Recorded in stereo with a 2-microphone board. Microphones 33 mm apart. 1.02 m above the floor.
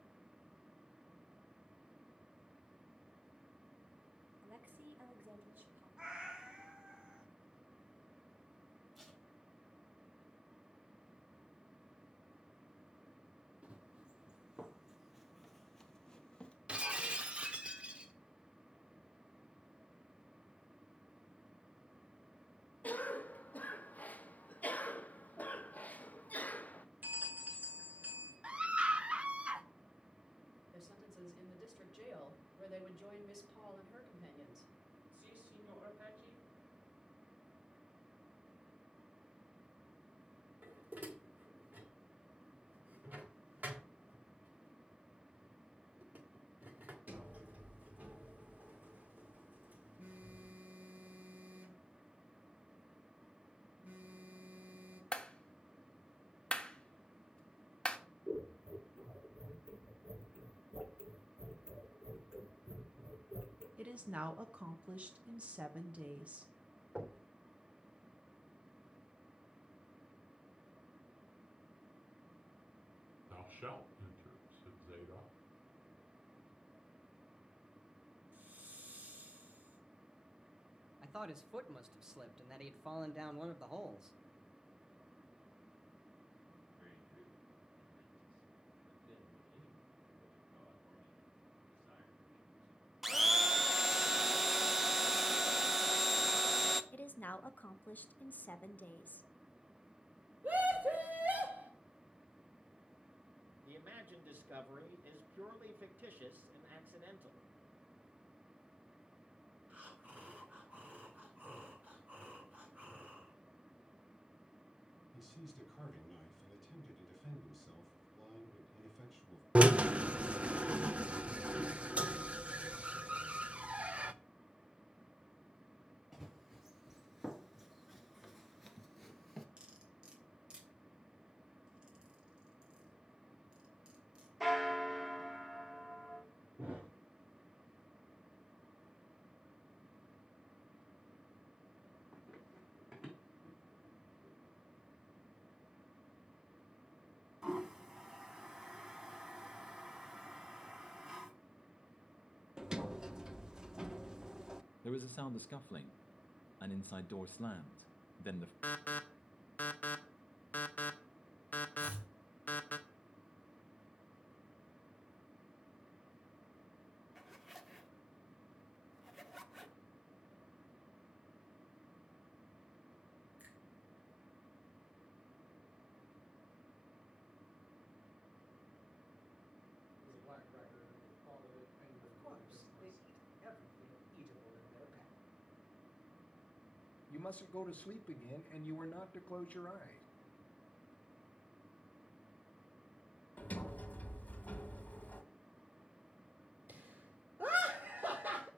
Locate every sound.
4.4 s a woman speaking: 50° right (ahead or behind), 1.3 m; by 5.9 s 80° right, 3 m
6.0 s a cat meowing: 25° right (ahead or behind), 1.7 m
8.9 s tape being pulled: 5° right (ahead or behind), 4 m
13.6 s running footsteps: 45° right (ahead or behind), 1.4 m; by 16.6 s 30° left (ahead or behind), 1.1 m
16.7 s breaking glass: 35° right (ahead or behind), 1.2 m
22.8 s a cough: 55° left (ahead or behind), 0.8 m
27.0 s a bell: 70° right (ahead or behind), 2.5 m
28.4 s a scream: 35° right (ahead or behind), 0.7 m
30.7 s a woman speaking: 15° right (ahead or behind), 4 m
35.1 s a man speaking: 50° right (ahead or behind), 5 m
40.6 s dishes clattering: 70° right (ahead or behind), 2 m
47.1 s a sliding door: 65° right (ahead or behind), 3 m
50.0 s a phone buzzing: 60° right (ahead or behind), 1.6 m
55.1 s a clap: 30° left (ahead or behind), 1.2 m
58.3 s scissors: 25° right (ahead or behind), 1.9 m
63.8 s a woman speaking: 40° right (ahead or behind), 1.0 m
67.0 s knocking: 60° right (ahead or behind), 2.5 m
73.3 s a man speaking: 60° right (ahead or behind), 3.5 m
78.3 s a hiss: 70° right (ahead or behind), 3 m
81.0 s a man speaking: 15° right (ahead or behind), 1.0 m
86.8 s a man speaking: 45° right (ahead or behind), 4.5 m
93.0 s a blender: 5° right (ahead or behind), 0.7 m
96.9 s a woman speaking: 65° left (ahead or behind), 0.8 m
100.4 s a scream: 65° right (ahead or behind), 3 m
103.7 s a man speaking: 70° right (ahead or behind), 1.8 m
109.7 s breathing: 55° right (ahead or behind), 6 m
115.1 s a man speaking: 5° right (ahead or behind), 3.5 m
119.5 s a drill: 40° right (ahead or behind), 0.5 m
126.1 s running footsteps: 10° right (ahead or behind), 1.4 m; by 129.5 s centre (ahead or behind), 1.3 m
129.6 s cutlery clinking: 30° right (ahead or behind), 2.5 m
134.4 s a bell: 5° right (ahead or behind), 0.7 m
136.6 s a thud: 65° right (ahead or behind), 4 m
142.1 s running footsteps: 20° right (ahead or behind), 2.5 m; by 144.3 s 10° right (ahead or behind), 5 m
147.4 s a toilet flushing: 20° right (ahead or behind), 1.3 m
152.6 s a sliding door: 25° right (ahead or behind), 0.6 m
154.8 s a man speaking: 60° left (ahead or behind), 0.6 m
158.6 s an alarm: 60° left (ahead or behind), 0.7 m
161.8 s chopping: 70° right (ahead or behind), 2.5 m
167.2 s a zipper: 5° right (ahead or behind), 1.0 m
173.4 s a finger snap: 50° right (ahead or behind), 3 m
180.0 s a man speaking: 65° right (ahead or behind), 3.5 m
182.0 s a man speaking: 40° right (ahead or behind), 3.5 m
187.1 s a man speaking: 45° left (ahead or behind), 1.0 m
193.4 s a sliding door: 50° left (ahead or behind), 1.3 m
196.7 s laughter: 75° right (ahead or behind), 3.5 m